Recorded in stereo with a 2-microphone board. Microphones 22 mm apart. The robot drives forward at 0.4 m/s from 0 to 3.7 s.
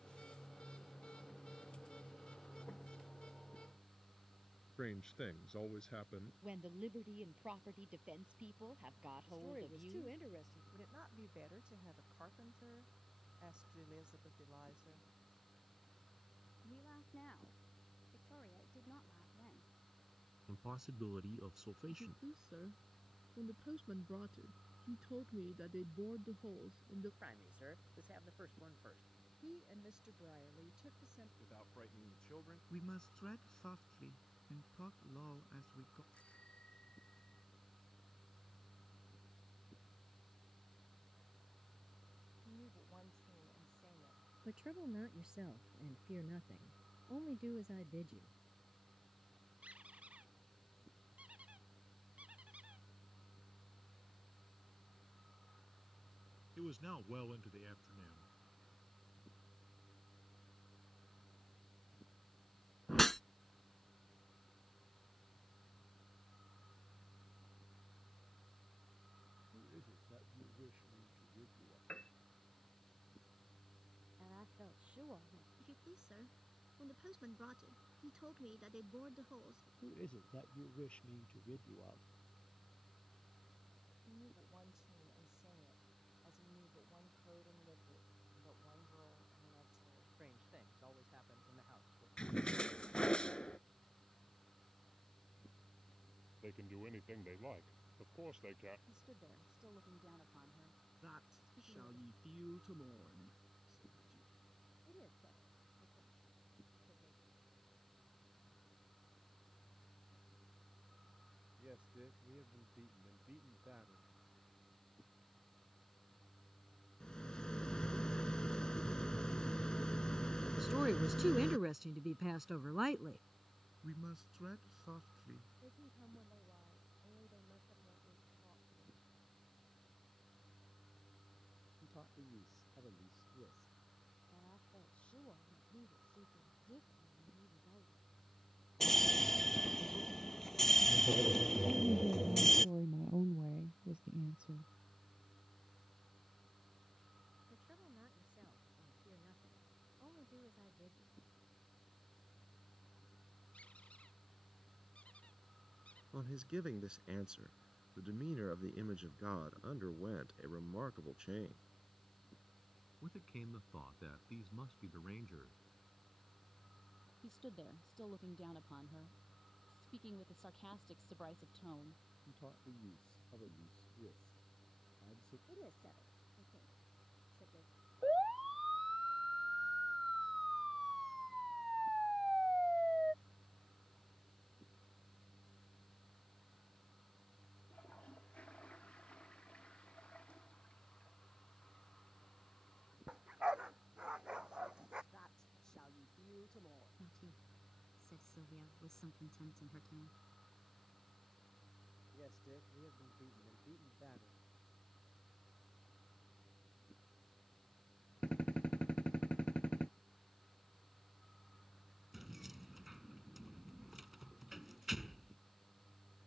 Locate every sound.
4.8 s a man speaking: 30° left (ahead or behind)
6.4 s a woman speaking: 60° right (ahead or behind)
9.3 s a woman speaking: 5° left (ahead or behind)
10.7 s a woman speaking: 45° right (ahead or behind)
16.6 s a woman speaking: 45° left (ahead or behind)
20.5 s a man speaking: 20° right (ahead or behind)
21.9 s a woman speaking: 30° right (ahead or behind)
27.2 s a man speaking: 65° right (ahead or behind)
29.4 s a woman speaking: 30° right (ahead or behind)
31.4 s a man speaking: 40° left (ahead or behind)
32.7 s a man speaking: 30° left (ahead or behind)
36.1 s a bicycle bell: 75° left (ahead or behind)
42.5 s a woman speaking: 30° left (ahead or behind)
44.5 s a woman speaking: 35° right (ahead or behind)
49.6 s a squeak: 85° right
56.6 s a man speaking: 15° right (ahead or behind)
62.9 s a whoosh: 15° left (ahead or behind)
69.5 s a man speaking: 75° right (ahead or behind)
71.9 s a piano: 60° left (ahead or behind)
74.2 s a woman speaking: 60° right (ahead or behind)
75.6 s a woman speaking: 35° right (ahead or behind)
79.8 s a man speaking: 60° left (ahead or behind)
84.1 s a woman speaking: 25° right (ahead or behind)
90.2 s a man speaking: 45° right (ahead or behind)
92.2 s a splash: 50° left (ahead or behind)
96.4 s a man speaking: 35° right (ahead or behind)
98.9 s a woman speaking: 35° right (ahead or behind)
101.0 s a woman speaking: 20° right (ahead or behind)
104.8 s a woman speaking: 60° left (ahead or behind)
111.6 s a man speaking: 65° right (ahead or behind)
117.0 s a rattle: 40° left (ahead or behind)
120.6 s a woman speaking: 10° right (ahead or behind)
123.8 s a man speaking: 15° right (ahead or behind)
125.6 s a woman speaking: 15° right (ahead or behind)
131.8 s a man speaking: 10° left (ahead or behind)
134.3 s a woman speaking: 60° left (ahead or behind)
138.8 s a bell: 20° left (ahead or behind)
141.7 s a woman speaking: 55° right (ahead or behind)
147.5 s a woman speaking: 55° right (ahead or behind)
153.5 s a squeak: 80° left
156.1 s a man speaking: 35° right (ahead or behind)
163.0 s a man speaking: 15° left (ahead or behind)
167.2 s a woman speaking: 15° left (ahead or behind)
172.3 s a man speaking: 40° left (ahead or behind)
175.5 s a woman speaking: 55° left (ahead or behind)
178.0 s a siren: 10° right (ahead or behind); by 183.1 s 10° left (ahead or behind)
187.7 s a toilet flushing: 65° left (ahead or behind)
193.1 s a dog barking: 45° right (ahead or behind)
195.1 s a woman speaking: 30° left (ahead or behind)
197.0 s a woman speaking: 25° left (ahead or behind)
202.1 s a man speaking: 15° left (ahead or behind)
208.2 s a gunshot: 65° left (ahead or behind)
212.1 s keys jangling: 10° right (ahead or behind)